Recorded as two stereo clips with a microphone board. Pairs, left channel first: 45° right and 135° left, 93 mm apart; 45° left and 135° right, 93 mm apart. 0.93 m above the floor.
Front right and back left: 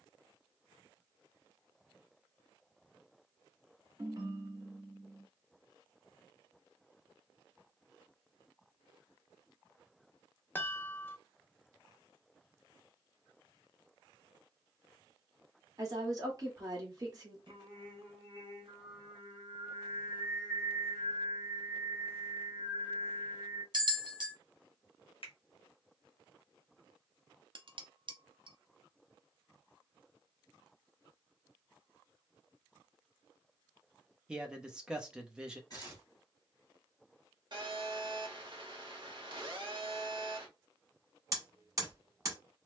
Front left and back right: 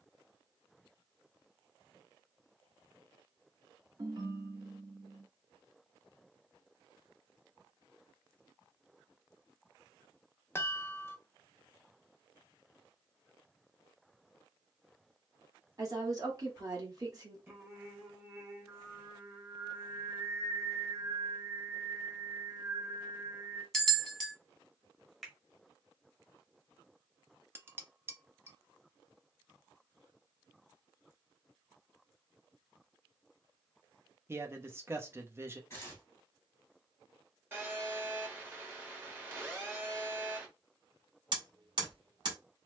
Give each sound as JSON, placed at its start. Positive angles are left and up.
{"t": 4.0, "sound": "a ringtone", "azimuth_deg": -175, "distance_m": 0.7}
{"t": 10.6, "sound": "a chime", "azimuth_deg": 5, "distance_m": 0.5}
{"t": 15.8, "sound": "a woman speaking", "azimuth_deg": 180, "distance_m": 1.6}
{"t": 17.5, "sound": "singing", "azimuth_deg": 160, "distance_m": 1.5}
{"t": 23.7, "sound": "a bell", "azimuth_deg": 130, "distance_m": 1.2}
{"t": 25.2, "sound": "a finger snap", "azimuth_deg": -45, "distance_m": 1.2}
{"t": 27.6, "sound": "dishes clattering", "azimuth_deg": 160, "distance_m": 0.6}
{"t": 34.3, "sound": "a man speaking", "azimuth_deg": -155, "distance_m": 0.7}
{"t": 35.7, "sound": "tearing paper", "azimuth_deg": -10, "distance_m": 1.3}
{"t": 37.5, "sound": "a phone buzzing", "azimuth_deg": 165, "distance_m": 1.4}
{"t": 41.3, "sound": "hammering", "azimuth_deg": -170, "distance_m": 1.5}